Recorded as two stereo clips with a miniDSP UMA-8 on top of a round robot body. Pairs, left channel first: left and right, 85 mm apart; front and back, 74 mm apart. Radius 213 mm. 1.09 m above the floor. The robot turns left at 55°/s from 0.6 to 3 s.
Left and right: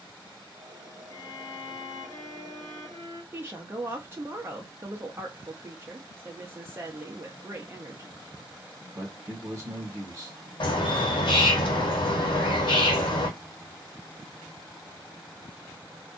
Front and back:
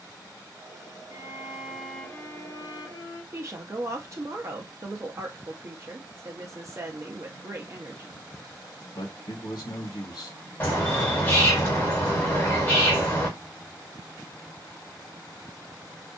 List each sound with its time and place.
1.1 s a violin: 140° left, 0.7 m; by 3.2 s 35° left, 0.7 m
3.3 s a woman speaking: 145° right, 0.8 m
8.9 s a man speaking: 25° right, 1.0 m
10.6 s a bird: 65° left, 1.2 m